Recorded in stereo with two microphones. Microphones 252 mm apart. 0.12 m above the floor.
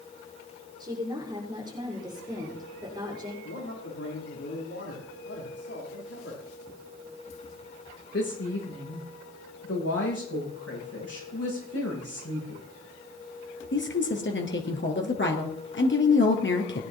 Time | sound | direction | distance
0.8 | a woman speaking | 15° right (ahead or behind) | 6 m
3.4 | a man speaking | 75° left (ahead or behind) | 5 m
8.1 | a woman speaking | 75° left (ahead or behind) | 7.5 m
13.7 | a woman speaking | 50° left (ahead or behind) | 2.5 m